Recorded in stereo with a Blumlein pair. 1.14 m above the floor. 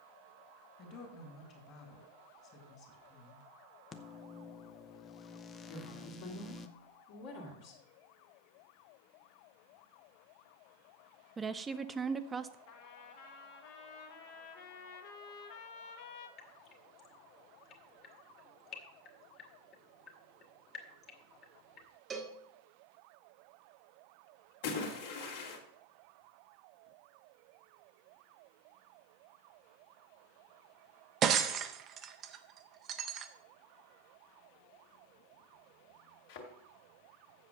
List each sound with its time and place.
0.8 s a woman speaking: 35° left, 2.5 m
3.9 s a microwave: 25° left, 0.7 m
5.7 s a woman speaking: 55° left, 2 m
11.4 s a woman speaking: 15° right, 0.5 m
12.7 s a trumpet: 45° left, 1.3 m
16.4 s dripping: 35° left, 1.5 m
22.1 s a cowbell: 20° right, 1.1 m
24.6 s a splash: 55° left, 2 m
31.2 s breaking glass: 30° right, 0.8 m
36.3 s a thud: 55° left, 2 m